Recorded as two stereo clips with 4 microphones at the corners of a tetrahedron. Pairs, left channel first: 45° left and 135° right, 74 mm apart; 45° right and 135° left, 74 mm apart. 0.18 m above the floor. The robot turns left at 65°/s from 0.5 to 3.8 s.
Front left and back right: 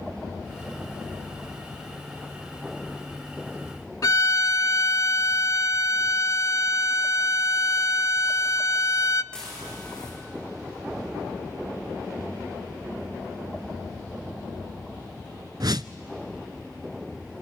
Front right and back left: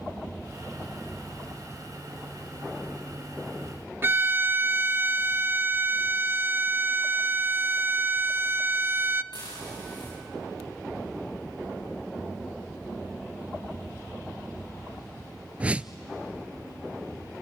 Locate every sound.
4.0 s a violin: 80° left, 0.5 m
9.3 s dishes clattering: 30° right, 9.5 m
15.6 s a whoosh: 155° right, 0.5 m